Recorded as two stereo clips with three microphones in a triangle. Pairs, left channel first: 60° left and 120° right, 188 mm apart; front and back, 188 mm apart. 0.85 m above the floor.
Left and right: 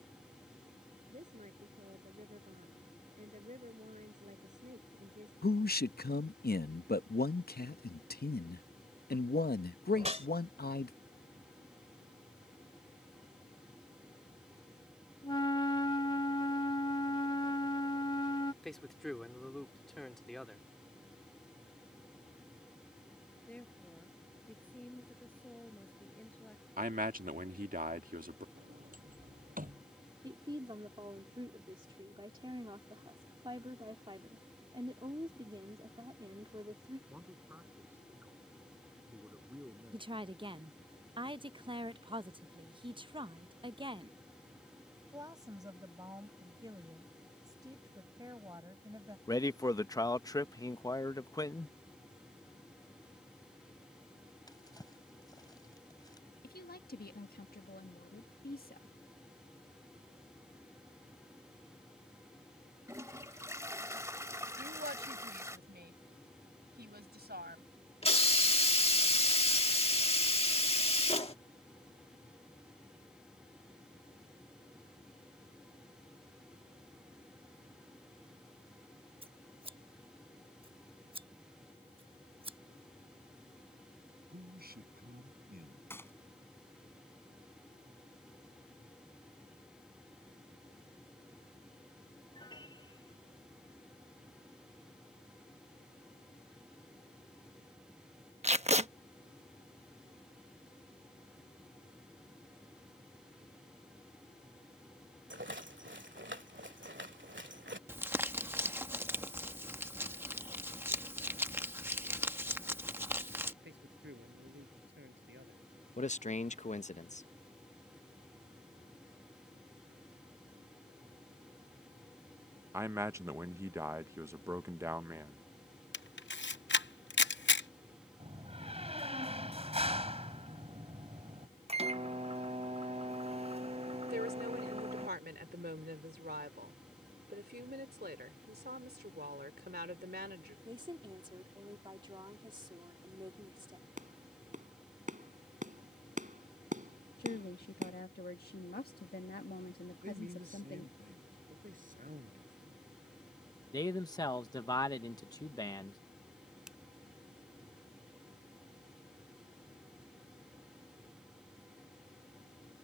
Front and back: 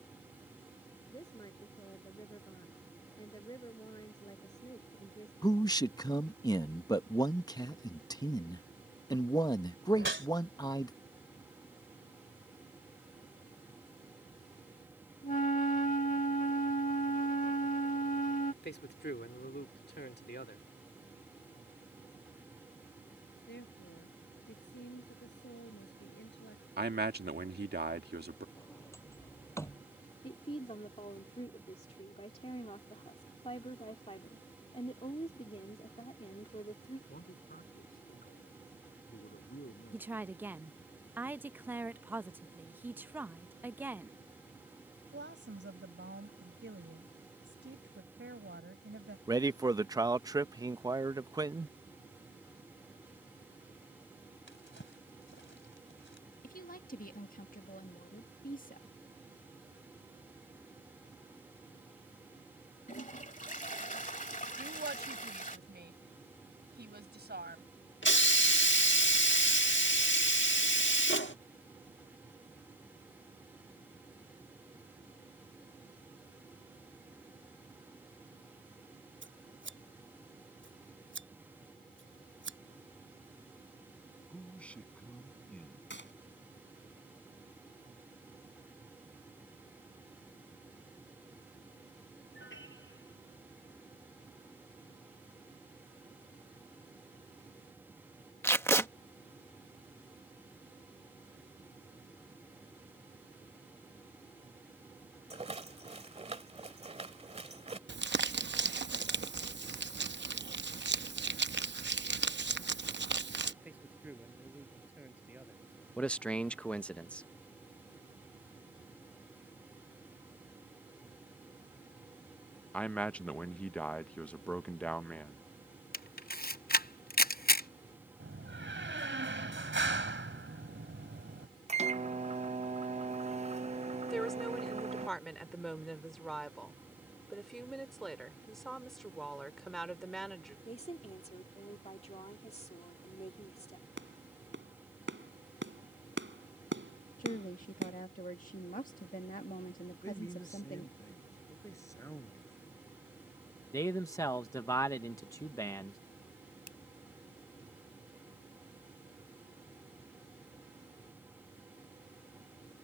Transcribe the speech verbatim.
This might be called the river bottom, and the river winds like a snake and gives... Who should come in but one cat and tin, and one great one-eyed... Face withdrew, and Leloup turned to the other. Therefore, it seems that the soul must be intellectual. I imagine that when he died, he was a... It feeds on the fallen fruit of this tree by tearing off the husk, fiber by fiber, and it always begins at that end where the sweet... He tried again. I declare it positively. He tried again. Blossoms of the balm of Gilead, steeped with fair water in a vessel. Ready for the trial trip? He inquired of Quentin. If you like to be uncomfortable and morbid, be so. Do what you please with me. He was disarmed. What a strange coincidence. I imagine that when he died, he was a broken down man. There was no one in the department at the moment of his arrival, but a few minutes later, he saw Mister Waller come out of the manager. Mason answered only by drawing his sword and making a step. Surely, she thought afterwards, she must have been that moment in the presence of something. What they sound like. They themselves divided into two bands.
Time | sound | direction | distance
1.1 | a woman speaking | 70° right | ?
5.4 | a man speaking | 65° left | ?
9.9 | a whoosh | 175° right | ?
15.2 | a flute | 5° left | ?
18.6 | a man speaking | 30° right | ?
23.5 | a woman speaking | 20° right | ?
26.8 | a man speaking | 155° right | ?
28.6 | a sliding door | 75° right | ?
30.2 | a woman speaking | 55° right | ?
37.1 | a man speaking | 40° right | ?
39.9 | a woman speaking | 115° right | ?
45.1 | a woman speaking | 170° left | ?
49.3 | a man speaking | 120° left | ?
54.5 | a drawer | 10° right | ?
56.4 | a woman speaking | 35° left | ?
62.9 | a toilet flushing | 45° right | ?
64.6 | a woman speaking | 150° right | ?
68.0 | a hiss | straight ahead | ?
79.2 | scissors | straight behind | ?
84.3 | a man speaking | 85° right | ?
85.9 | a gunshot | 20° right | ?
92.3 | a piano | 5° right | ?
98.4 | tape being pulled | 75° right | ?
105.3 | a rattle | 125° right | ?
107.9 | crumpling | 165° left | ?
113.6 | a man speaking | 100° right | ?
116.0 | a man speaking | 80° left | ?
122.7 | a man speaking | 70° right | ?
125.9 | a camera shutter | 40° left | ?
128.2 | a door slam | 175° right | ?
131.7 | a microwave | 155° right | ?
134.1 | a woman speaking | 90° right | ?
140.7 | a woman speaking | 55° right | ?
144.0 | a clap | 165° right | ?
147.2 | a woman speaking | 40° left | ?
150.0 | a man speaking | 75° right | ?
153.7 | a man speaking | 40° left | ?
156.7 | a finger snap | 35° right | ?